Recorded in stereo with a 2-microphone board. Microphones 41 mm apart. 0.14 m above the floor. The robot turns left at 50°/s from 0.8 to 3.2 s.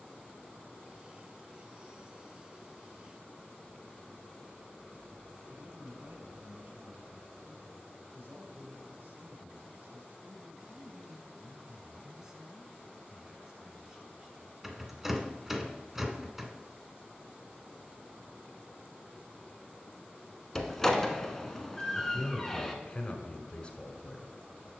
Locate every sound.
5.5 s a man speaking: 60° right (ahead or behind), 3 m
10.7 s a man speaking: 15° right (ahead or behind), 1.3 m
14.6 s a rattle: 10° right (ahead or behind), 0.9 m
20.6 s a door slam: 10° left (ahead or behind), 0.9 m
21.9 s a man speaking: 30° left (ahead or behind), 1.2 m